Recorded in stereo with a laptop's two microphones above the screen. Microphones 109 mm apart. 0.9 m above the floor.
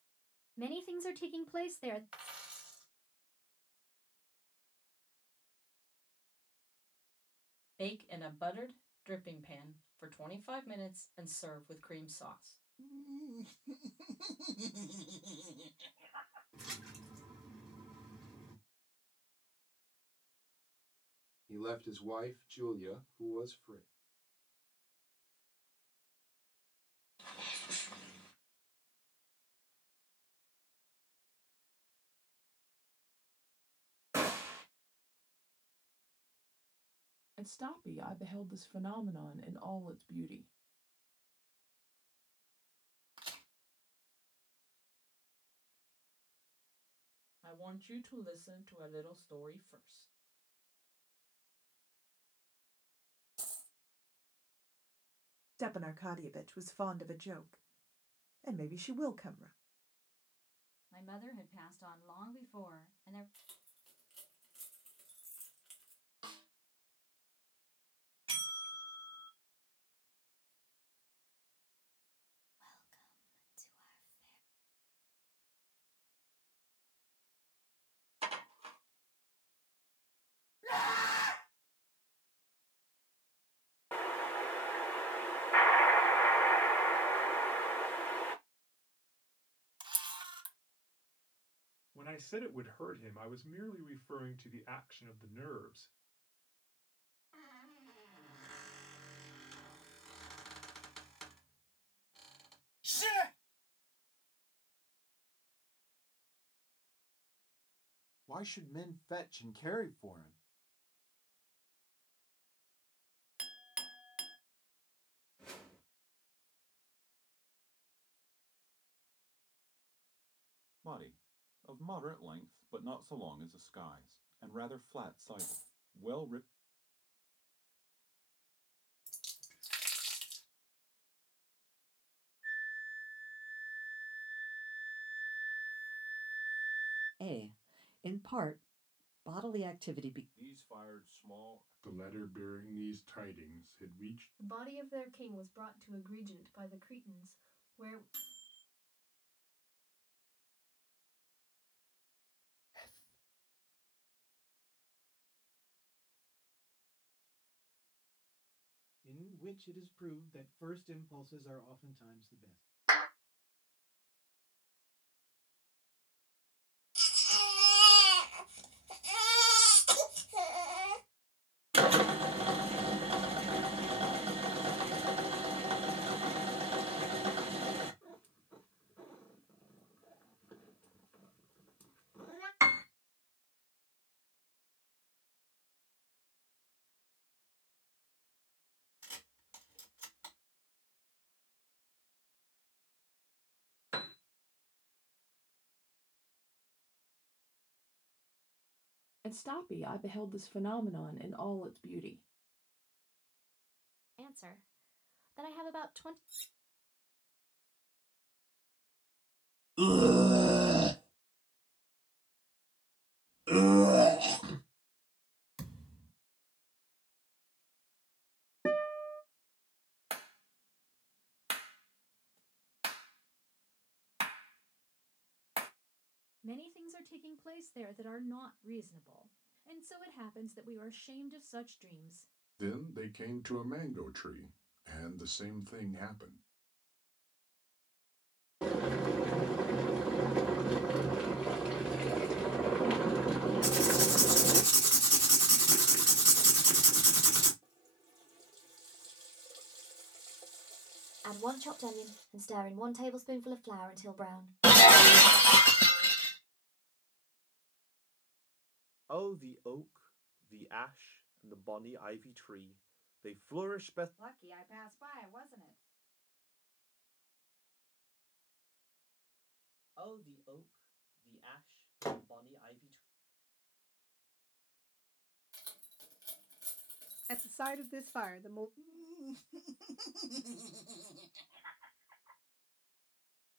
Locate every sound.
0.6 s a woman speaking: 15° left (ahead or behind), 0.7 m
2.1 s a dropped coin: 10° right (ahead or behind), 1.5 m
7.8 s a woman speaking: 15° left (ahead or behind), 1.2 m
12.8 s laughter: 65° right (ahead or behind), 0.8 m
16.5 s a splash: 5° right (ahead or behind), 1.4 m
21.5 s a man speaking: 10° right (ahead or behind), 1.8 m
27.2 s a sneeze: 15° left (ahead or behind), 1.4 m
34.1 s a gunshot: 30° right (ahead or behind), 1.0 m
37.4 s a woman speaking: 40° right (ahead or behind), 1.0 m
43.2 s a crack: 55° right (ahead or behind), 0.9 m
47.4 s a woman speaking: 40° right (ahead or behind), 1.4 m
53.4 s a dropped coin: 40° right (ahead or behind), 0.9 m
55.6 s a woman speaking: 30° right (ahead or behind), 0.6 m
60.9 s a woman speaking: 30° left (ahead or behind), 1.0 m
63.3 s keys jangling: centre (ahead or behind), 0.8 m
66.2 s a snare drum: 50° right (ahead or behind), 0.7 m
68.3 s a bell: 55° right (ahead or behind), 1.3 m
72.6 s whispering: 25° left (ahead or behind), 1.2 m
78.2 s dishes clattering: 80° right, 0.9 m
80.6 s a scream: 30° left (ahead or behind), 1.1 m
83.9 s an explosion: 15° left (ahead or behind), 0.9 m
89.8 s a camera shutter: 50° right (ahead or behind), 0.6 m
92.0 s a man speaking: 15° left (ahead or behind), 1.6 m
97.3 s a squeak: 5° left (ahead or behind), 1.1 m
102.8 s a shout: 45° left (ahead or behind), 0.8 m
108.3 s a man speaking: 40° left (ahead or behind), 0.7 m
113.4 s a clink: 5° right (ahead or behind), 0.6 m
115.4 s a whoosh: 5° left (ahead or behind), 1.2 m
120.8 s a man speaking: 40° right (ahead or behind), 0.8 m
125.4 s a dropped coin: 5° right (ahead or behind), 1.0 m
129.1 s a splash: 5° left (ahead or behind), 0.7 m
132.4 s a flute: 15° left (ahead or behind), 0.8 m
137.2 s a man speaking: 55° right (ahead or behind), 0.6 m
140.3 s a man speaking: 30° right (ahead or behind), 1.5 m
141.8 s a man speaking: 30° right (ahead or behind), 1.9 m
144.4 s a woman speaking: 30° right (ahead or behind), 1.7 m
148.1 s a microwave: 30° right (ahead or behind), 1.2 m
152.7 s whispering: 40° left (ahead or behind), 0.6 m
159.0 s a man speaking: 10° left (ahead or behind), 0.8 m
162.9 s a clap: 45° right (ahead or behind), 1.1 m
166.9 s a baby crying: 80° right, 1.2 m
171.7 s a drill: 70° right (ahead or behind), 0.8 m
178.0 s a cat meowing: 20° left (ahead or behind), 1.0 m
182.6 s a piano: 30° right (ahead or behind), 0.5 m
189.0 s a camera shutter: 20° right (ahead or behind), 2.0 m
193.9 s a piano: 25° right (ahead or behind), 0.9 m
199.2 s a woman speaking: 25° left (ahead or behind), 0.5 m
204.2 s a woman speaking: 15° right (ahead or behind), 0.7 m
206.3 s cutlery clinking: 80° right, 0.5 m
209.8 s a scream: 60° right (ahead or behind), 1.4 m
215.6 s a thud: centre (ahead or behind), 1.6 m
218.7 s a guitar: 10° left (ahead or behind), 0.5 m
220.1 s a clap: 75° right (ahead or behind), 1.0 m
226.4 s a woman speaking: 25° right (ahead or behind), 0.7 m
232.6 s a man speaking: 45° right (ahead or behind), 1.2 m
238.6 s boiling: 10° right (ahead or behind), 1.3 m
243.6 s writing: 35° right (ahead or behind), 1.6 m
247.6 s a running tap: 40° right (ahead or behind), 1.2 m
251.2 s a woman speaking: 40° right (ahead or behind), 1.3 m
254.6 s breaking glass: 20° left (ahead or behind), 1.2 m
259.1 s a man speaking: 20° right (ahead or behind), 0.6 m
264.2 s a woman speaking: 25° right (ahead or behind), 1.5 m
270.0 s a man speaking: 60° right (ahead or behind), 1.2 m
272.0 s a door slam: 35° left (ahead or behind), 0.6 m
275.5 s keys jangling: 35° right (ahead or behind), 0.7 m
277.3 s a woman speaking: 15° right (ahead or behind), 0.5 m
278.8 s laughter: 35° right (ahead or behind), 1.1 m